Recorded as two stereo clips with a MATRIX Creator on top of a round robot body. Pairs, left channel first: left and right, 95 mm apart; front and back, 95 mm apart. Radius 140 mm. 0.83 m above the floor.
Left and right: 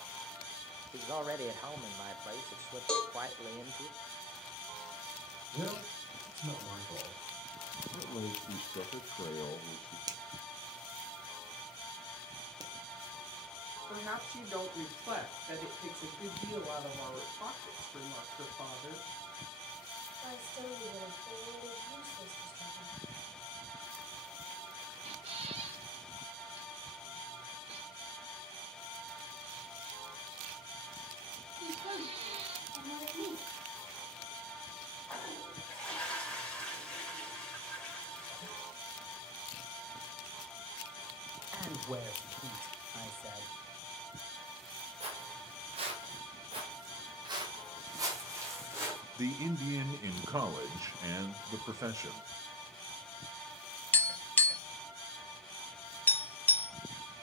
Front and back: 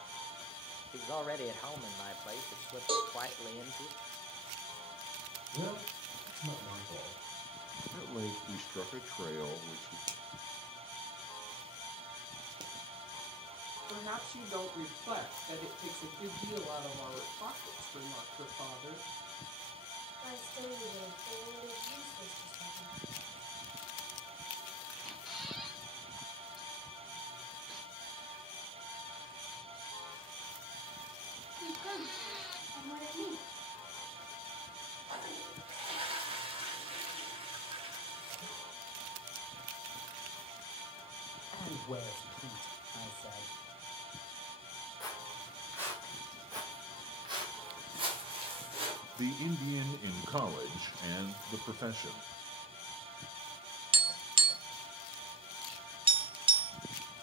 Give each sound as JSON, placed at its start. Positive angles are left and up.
{"t": 0.9, "sound": "a man speaking", "azimuth_deg": -55, "distance_m": 1.0}
{"t": 2.9, "sound": "a cowbell", "azimuth_deg": 170, "distance_m": 1.9}
{"t": 5.5, "sound": "a man speaking", "azimuth_deg": -160, "distance_m": 3.5}
{"t": 7.9, "sound": "a man speaking", "azimuth_deg": 85, "distance_m": 1.0}
{"t": 10.1, "sound": "a finger snap", "azimuth_deg": -140, "distance_m": 1.1}
{"t": 13.9, "sound": "a woman speaking", "azimuth_deg": -170, "distance_m": 3.0}
{"t": 20.2, "sound": "a woman speaking", "azimuth_deg": -155, "distance_m": 5.0}
{"t": 25.1, "sound": "a squeak", "azimuth_deg": -90, "distance_m": 0.7}
{"t": 31.6, "sound": "a woman speaking", "azimuth_deg": -115, "distance_m": 4.0}
{"t": 35.1, "sound": "a toilet flushing", "azimuth_deg": 170, "distance_m": 2.5}
{"t": 41.5, "sound": "a man speaking", "azimuth_deg": -25, "distance_m": 1.1}
{"t": 45.0, "sound": "footsteps", "azimuth_deg": -90, "distance_m": 1.9}
{"t": 49.2, "sound": "a man speaking", "azimuth_deg": -140, "distance_m": 0.9}
{"t": 53.9, "sound": "tapping", "azimuth_deg": 160, "distance_m": 1.1}